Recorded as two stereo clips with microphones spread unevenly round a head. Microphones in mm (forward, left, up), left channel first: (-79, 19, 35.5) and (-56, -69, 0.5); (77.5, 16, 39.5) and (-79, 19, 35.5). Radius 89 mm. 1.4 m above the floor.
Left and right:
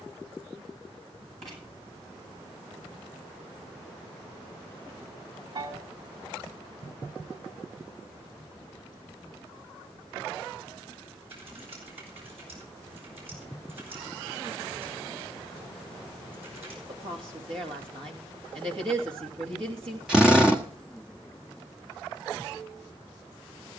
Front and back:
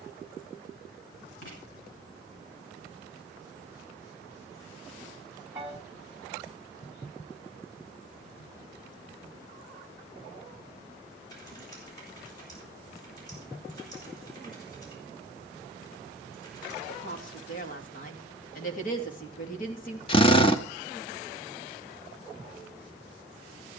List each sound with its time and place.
1.4 s writing: 40° right, 8 m
5.5 s a piano: 105° right, 3 m
11.3 s typing on a keyboard: 70° right, 8 m
16.9 s a woman speaking: 40° right, 3 m
20.1 s a drill: 30° left, 1.0 m